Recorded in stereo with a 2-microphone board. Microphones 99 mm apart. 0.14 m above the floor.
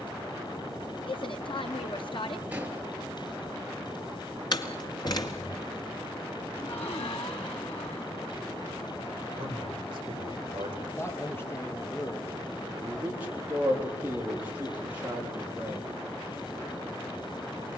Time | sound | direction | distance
1.1 | a woman speaking | 55° left (ahead or behind) | 2 m
2.5 | an explosion | 15° right (ahead or behind) | 3 m
4.5 | a door slam | 45° left (ahead or behind) | 1.7 m
6.6 | a gasp | 70° left (ahead or behind) | 5.5 m
9.4 | a man speaking | 50° right (ahead or behind) | 8 m
11.0 | a man speaking | 25° left (ahead or behind) | 3 m
12.7 | a man speaking | 20° right (ahead or behind) | 5.5 m